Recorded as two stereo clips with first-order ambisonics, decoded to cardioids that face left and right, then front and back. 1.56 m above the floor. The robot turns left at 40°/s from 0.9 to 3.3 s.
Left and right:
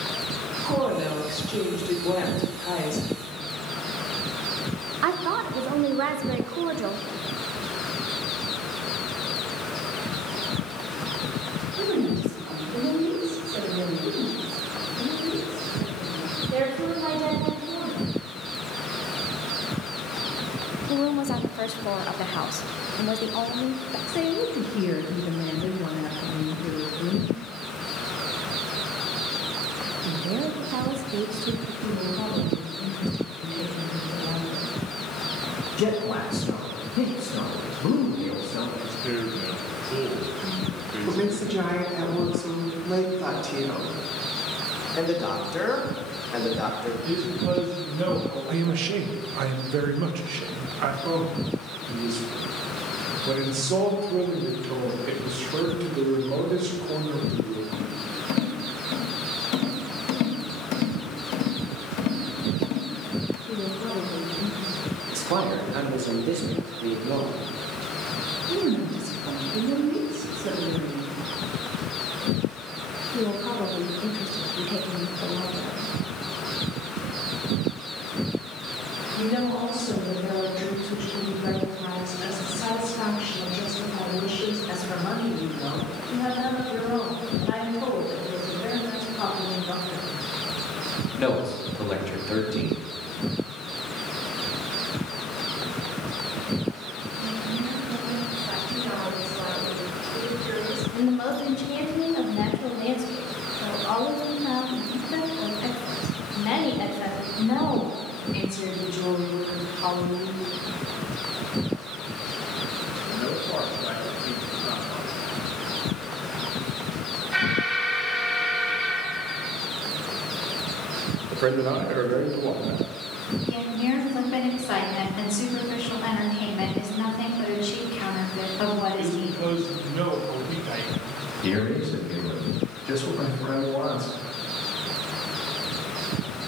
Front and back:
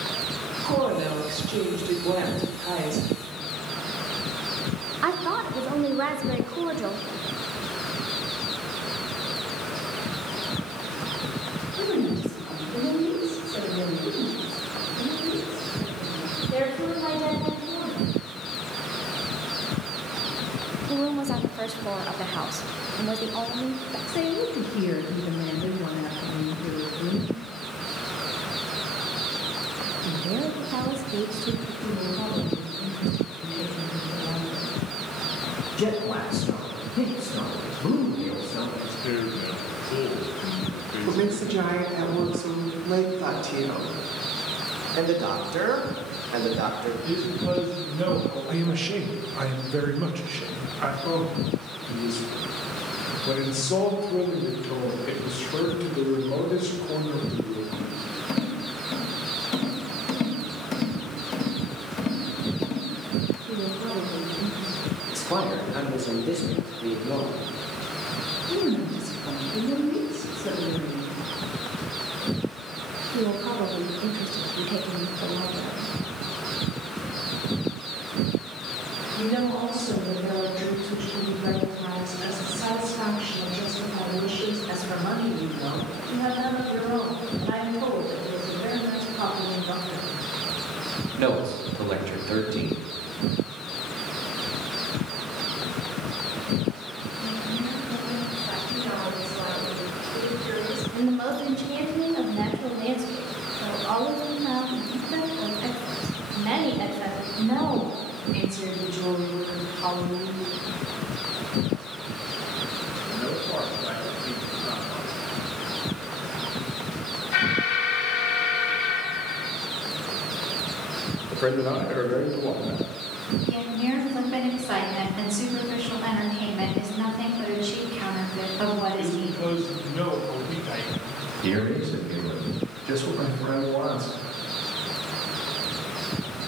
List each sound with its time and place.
0.6 s a woman speaking: 160° right, 1.9 m; by 3.2 s 110° left, 1.9 m
5.0 s a woman speaking: 120° right, 0.5 m
11.8 s a woman speaking: 70° right, 4 m
14.0 s a woman speaking: 120° left, 2.0 m
16.5 s a woman speaking: 95° right, 2.5 m
20.9 s a woman speaking: 95° left, 0.5 m
24.1 s a woman speaking: 45° left, 0.7 m
30.1 s a woman speaking: 130° right, 0.8 m
31.8 s a woman speaking: 60° left, 1.8 m
35.8 s a man speaking: 60° left, 1.3 m
38.8 s a man speaking: 15° right, 0.9 m
41.1 s a woman speaking: 170° right, 1.9 m
44.9 s a man speaking: 165° left, 1.3 m
47.0 s a man speaking: 135° right, 1.9 m
48.5 s a man speaking: 110° right, 0.8 m
51.0 s a man speaking: 50° right, 2 m
57.7 s a rattle: 60° left, 0.7 m
63.5 s a woman speaking: 145° left, 1.3 m
65.1 s a man speaking: 85° right, 1.4 m
68.5 s a woman speaking: 90° right, 2 m
73.1 s a woman speaking: 155° left, 1.2 m
79.2 s a woman speaking: 125° left, 2.5 m
84.7 s a woman speaking: 155° left, 2.5 m
91.2 s a man speaking: 160° left, 1.5 m
97.2 s a woman speaking: 90° right, 2.5 m
98.7 s a woman speaking: 140° right, 3 m
100.9 s a woman speaking: 130° left, 1.5 m
107.4 s a woman speaking: 100° left, 4 m
113.1 s a man speaking: 85° left, 1.5 m
117.3 s an alarm: 5° right, 1.2 m
121.3 s a man speaking: 80° right, 1.0 m
123.5 s a woman speaking: 115° left, 1.9 m
129.0 s a man speaking: 75° right, 1.0 m
131.4 s a man speaking: 145° left, 2.5 m